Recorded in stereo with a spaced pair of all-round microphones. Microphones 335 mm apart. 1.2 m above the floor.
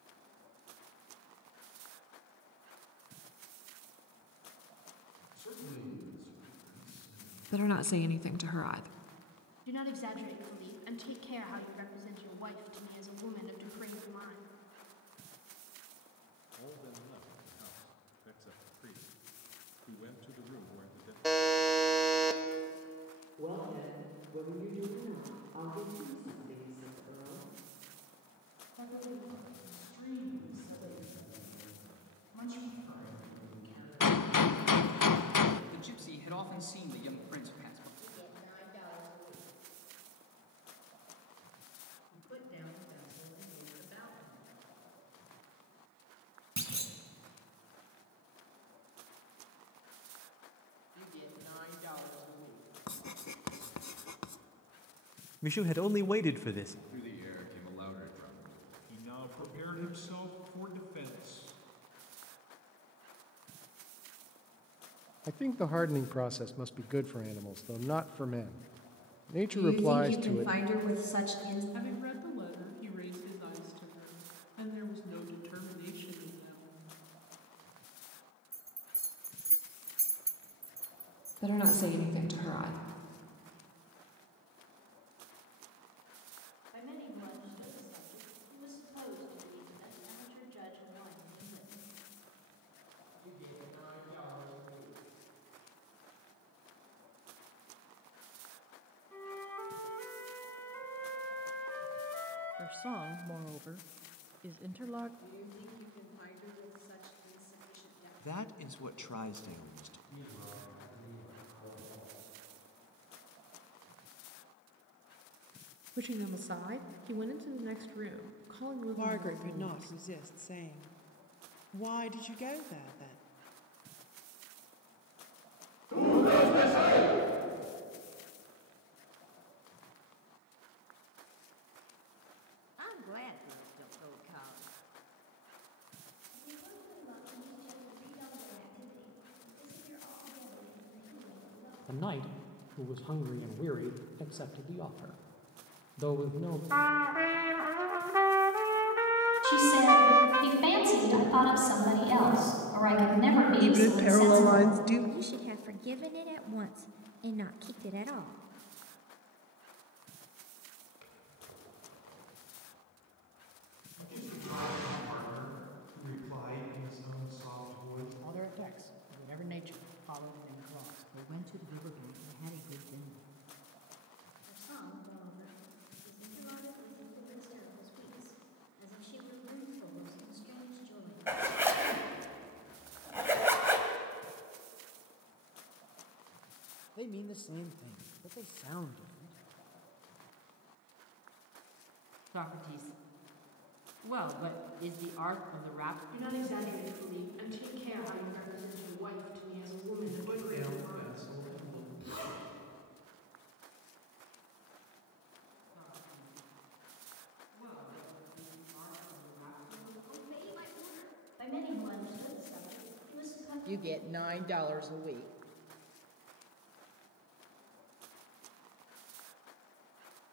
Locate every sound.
5.4 s a man speaking: 65° left (ahead or behind), 4 m
7.5 s a woman speaking: 55° left (ahead or behind), 0.6 m
9.7 s a woman speaking: 75° left (ahead or behind), 2 m
16.6 s a man speaking: 40° left (ahead or behind), 2 m
21.2 s a buzzer: centre (ahead or behind), 1.5 m
23.4 s a woman speaking: 25° right (ahead or behind), 3 m
28.8 s a woman speaking: 80° left, 7 m
34.0 s a gunshot: 70° left (ahead or behind), 0.5 m
35.7 s a man speaking: 65° left (ahead or behind), 1.8 m
38.0 s a woman speaking: 20° left (ahead or behind), 5.5 m
42.1 s a woman speaking: 40° left (ahead or behind), 4.5 m
46.6 s a clunk: 55° right (ahead or behind), 1.6 m
51.0 s a woman speaking: 80° left, 2.5 m
52.9 s writing: 55° left (ahead or behind), 0.6 m
55.4 s a man speaking: 10° left (ahead or behind), 0.5 m
56.9 s a man speaking: 65° left (ahead or behind), 2 m
58.9 s a man speaking: 65° left (ahead or behind), 1.5 m
65.3 s a man speaking: 5° left (ahead or behind), 0.5 m
69.5 s a woman speaking: 55° left (ahead or behind), 2.5 m
71.7 s a woman speaking: 55° left (ahead or behind), 2.5 m
78.5 s a bell: 40° right (ahead or behind), 1.0 m
81.4 s a woman speaking: 15° left (ahead or behind), 2.5 m
86.7 s a woman speaking: 80° right, 4 m
93.2 s a woman speaking: 75° right (ahead or behind), 4.5 m
99.1 s a flute: 5° left (ahead or behind), 1.9 m
102.6 s a woman speaking: 5° right (ahead or behind), 0.5 m
105.2 s a woman speaking: 40° left (ahead or behind), 2 m
108.2 s a man speaking: 60° left (ahead or behind), 0.9 m
110.1 s a man speaking: 15° left (ahead or behind), 9 m
116.0 s a woman speaking: 35° right (ahead or behind), 1.3 m
118.9 s a woman speaking: 25° left (ahead or behind), 0.8 m
125.9 s a shout: 50° left (ahead or behind), 1.9 m
132.8 s a woman speaking: 55° right (ahead or behind), 1.3 m
136.3 s a woman speaking: 25° left (ahead or behind), 8 m
141.9 s a man speaking: 15° left (ahead or behind), 1.4 m
146.7 s a trumpet: 10° right (ahead or behind), 1.1 m
149.4 s a woman speaking: 80° left, 7 m
153.6 s a woman speaking: 30° left (ahead or behind), 1.2 m
155.1 s a woman speaking: 30° right (ahead or behind), 0.9 m
161.0 s a toilet flushing: 70° right (ahead or behind), 3.5 m
164.0 s a man speaking: 70° left (ahead or behind), 3.5 m
168.2 s a man speaking: 75° right (ahead or behind), 1.4 m
171.1 s a woman speaking: 55° right (ahead or behind), 1.1 m
174.5 s a woman speaking: 55° left (ahead or behind), 4 m
181.3 s a zipper: 5° right (ahead or behind), 2.5 m
187.0 s a man speaking: 15° left (ahead or behind), 0.8 m
192.3 s a man speaking: 65° right (ahead or behind), 1.5 m
196.1 s a woman speaking: 65° right (ahead or behind), 3 m
200.1 s a woman speaking: 70° right (ahead or behind), 4.5 m
202.0 s a zipper: 35° left (ahead or behind), 7.5 m
205.7 s a man speaking: 50° left (ahead or behind), 7 m
210.1 s a woman speaking: 55° left (ahead or behind), 3.5 m
211.4 s a woman speaking: 85° right, 5 m
213.7 s a woman speaking: 30° right (ahead or behind), 1.0 m